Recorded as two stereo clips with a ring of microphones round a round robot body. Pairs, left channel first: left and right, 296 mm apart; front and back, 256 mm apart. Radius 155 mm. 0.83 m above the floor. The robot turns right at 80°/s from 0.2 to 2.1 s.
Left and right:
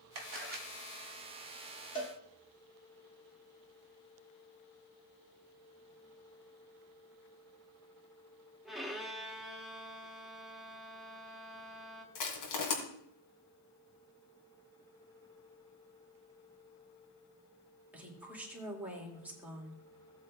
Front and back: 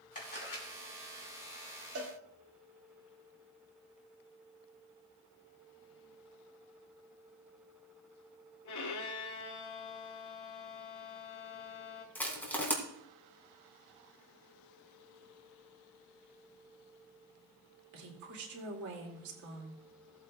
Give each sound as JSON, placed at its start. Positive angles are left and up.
{"t": 0.1, "sound": "a camera shutter", "azimuth_deg": -60, "distance_m": 2.0}
{"t": 1.9, "sound": "a cowbell", "azimuth_deg": 155, "distance_m": 2.5}
{"t": 8.7, "sound": "a violin", "azimuth_deg": 0, "distance_m": 1.2}
{"t": 12.2, "sound": "crushing", "azimuth_deg": 85, "distance_m": 2.5}
{"t": 17.9, "sound": "a woman speaking", "azimuth_deg": -175, "distance_m": 2.5}